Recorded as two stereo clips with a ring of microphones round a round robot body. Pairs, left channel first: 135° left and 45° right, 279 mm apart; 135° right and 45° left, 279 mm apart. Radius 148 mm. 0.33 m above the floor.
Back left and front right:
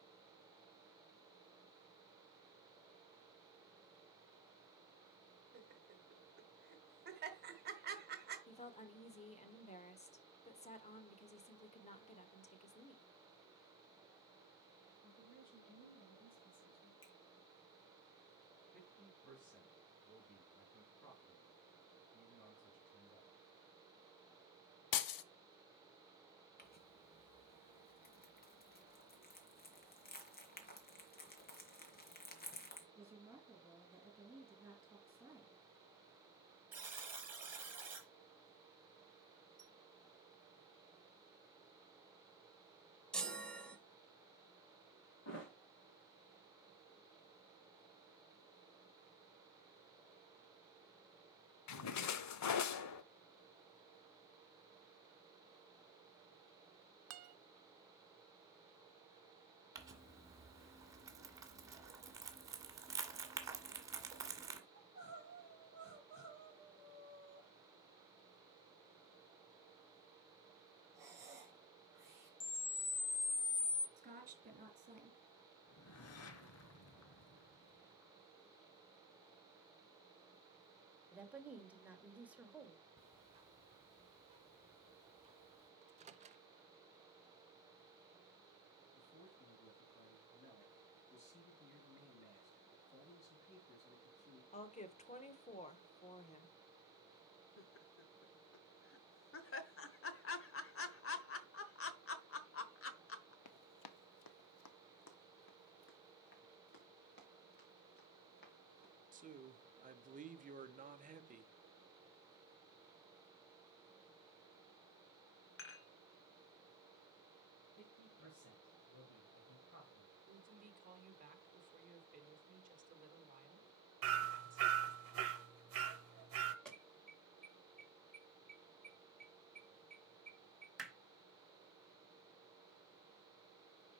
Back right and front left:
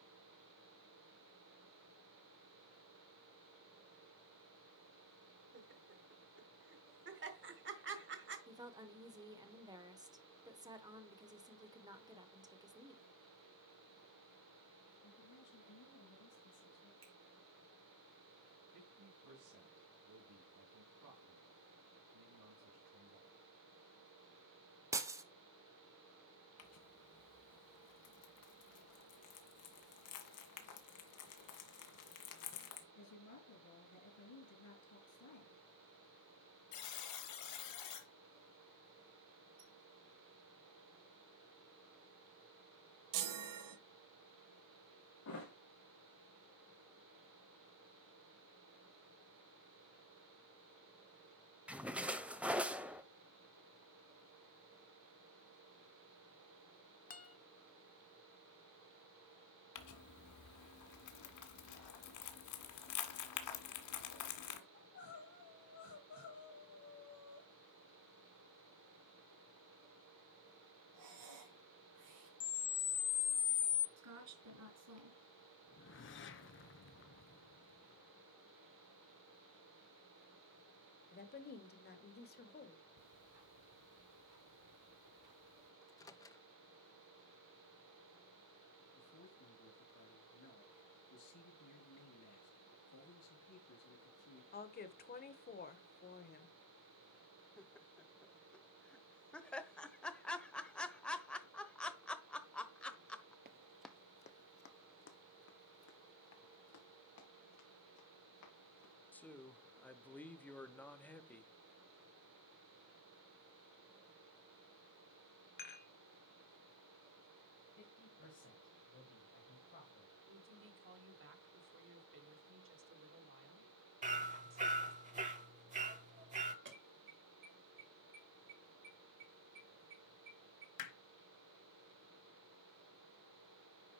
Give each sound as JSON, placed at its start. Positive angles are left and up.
{"t": 5.5, "sound": "laughter", "azimuth_deg": 5, "distance_m": 1.6}
{"t": 8.5, "sound": "a woman speaking", "azimuth_deg": 105, "distance_m": 1.1}
{"t": 15.0, "sound": "a woman speaking", "azimuth_deg": -165, "distance_m": 5.5}
{"t": 17.0, "sound": "a finger snap", "azimuth_deg": 85, "distance_m": 3.5}
{"t": 18.7, "sound": "a man speaking", "azimuth_deg": 60, "distance_m": 4.0}
{"t": 24.9, "sound": "breaking glass", "azimuth_deg": 125, "distance_m": 0.7}
{"t": 26.6, "sound": "crumpling", "azimuth_deg": -170, "distance_m": 2.0}
{"t": 33.0, "sound": "a woman speaking", "azimuth_deg": -130, "distance_m": 4.5}
{"t": 36.7, "sound": "a buzzer", "azimuth_deg": -130, "distance_m": 3.0}
{"t": 39.6, "sound": "a squeak", "azimuth_deg": 35, "distance_m": 1.8}
{"t": 43.1, "sound": "a chime", "azimuth_deg": 45, "distance_m": 1.1}
{"t": 45.2, "sound": "a thud", "azimuth_deg": -175, "distance_m": 4.0}
{"t": 51.7, "sound": "a splash", "azimuth_deg": 130, "distance_m": 0.7}
{"t": 57.1, "sound": "a guitar", "azimuth_deg": -75, "distance_m": 1.0}
{"t": 59.8, "sound": "crumpling", "azimuth_deg": -125, "distance_m": 2.0}
{"t": 64.8, "sound": "crying", "azimuth_deg": -170, "distance_m": 5.5}
{"t": 70.9, "sound": "breathing", "azimuth_deg": 35, "distance_m": 4.0}
{"t": 72.4, "sound": "a camera shutter", "azimuth_deg": -170, "distance_m": 0.5}
{"t": 74.0, "sound": "a woman speaking", "azimuth_deg": 15, "distance_m": 3.0}
{"t": 75.7, "sound": "a whoosh", "azimuth_deg": 175, "distance_m": 1.0}
{"t": 81.1, "sound": "a woman speaking", "azimuth_deg": -125, "distance_m": 1.5}
{"t": 83.0, "sound": "ticking", "azimuth_deg": 25, "distance_m": 2.5}
{"t": 85.8, "sound": "a microwave", "azimuth_deg": -75, "distance_m": 0.7}
{"t": 89.0, "sound": "a man speaking", "azimuth_deg": -160, "distance_m": 5.0}
{"t": 94.5, "sound": "a woman speaking", "azimuth_deg": -170, "distance_m": 1.2}
{"t": 97.6, "sound": "laughter", "azimuth_deg": 140, "distance_m": 1.2}
{"t": 103.5, "sound": "running footsteps", "azimuth_deg": 100, "distance_m": 0.5}
{"t": 109.1, "sound": "a man speaking", "azimuth_deg": -60, "distance_m": 1.0}
{"t": 115.6, "sound": "dishes clattering", "azimuth_deg": 170, "distance_m": 1.7}
{"t": 117.8, "sound": "a man speaking", "azimuth_deg": 180, "distance_m": 3.0}
{"t": 120.3, "sound": "a woman speaking", "azimuth_deg": 10, "distance_m": 1.6}
{"t": 124.0, "sound": "hammering", "azimuth_deg": -15, "distance_m": 1.3}
{"t": 126.7, "sound": "an alarm", "azimuth_deg": 50, "distance_m": 2.5}
{"t": 130.8, "sound": "hammering", "azimuth_deg": -135, "distance_m": 1.4}